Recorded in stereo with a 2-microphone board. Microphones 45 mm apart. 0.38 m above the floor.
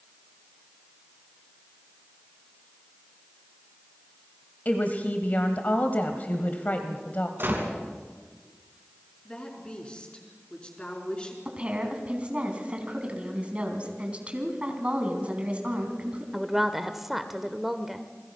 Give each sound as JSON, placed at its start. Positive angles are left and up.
{"t": 4.7, "sound": "a woman speaking", "side_deg": 40, "distance_m": 1.6}
{"t": 7.4, "sound": "a gunshot", "side_deg": -60, "distance_m": 4.5}
{"t": 9.2, "sound": "a woman speaking", "side_deg": 20, "distance_m": 4.5}
{"t": 11.4, "sound": "a woman speaking", "side_deg": -25, "distance_m": 3.5}
{"t": 16.3, "sound": "a woman speaking", "side_deg": -5, "distance_m": 1.1}